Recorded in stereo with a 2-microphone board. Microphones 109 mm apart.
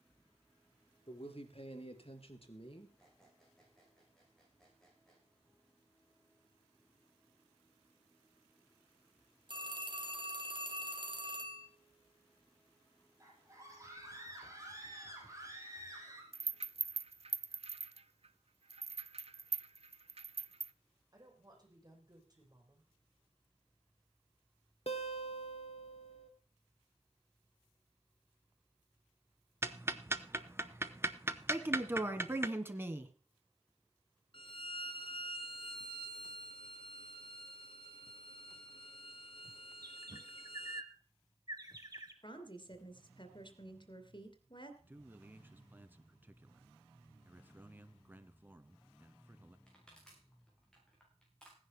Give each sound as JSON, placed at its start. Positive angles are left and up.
{"t": 1.1, "sound": "a man speaking", "side_deg": 65, "distance_m": 3.0}
{"t": 3.0, "sound": "a squeak", "side_deg": 5, "distance_m": 7.0}
{"t": 9.5, "sound": "a phone ringing", "side_deg": -45, "distance_m": 2.5}
{"t": 13.2, "sound": "a scream", "side_deg": -30, "distance_m": 4.5}
{"t": 16.3, "sound": "a rattle", "side_deg": -70, "distance_m": 0.6}
{"t": 21.1, "sound": "a woman speaking", "side_deg": -35, "distance_m": 7.5}
{"t": 24.9, "sound": "a guitar", "side_deg": 65, "distance_m": 1.6}
{"t": 29.6, "sound": "ticking", "side_deg": -25, "distance_m": 0.8}
{"t": 31.5, "sound": "a woman speaking", "side_deg": -20, "distance_m": 1.6}
{"t": 34.3, "sound": "a violin", "side_deg": 50, "distance_m": 1.4}
{"t": 39.8, "sound": "a bird", "side_deg": -40, "distance_m": 2.0}
{"t": 42.2, "sound": "a woman speaking", "side_deg": 45, "distance_m": 2.5}
{"t": 44.9, "sound": "a man speaking", "side_deg": -20, "distance_m": 1.1}
{"t": 49.7, "sound": "crushing", "side_deg": 5, "distance_m": 8.5}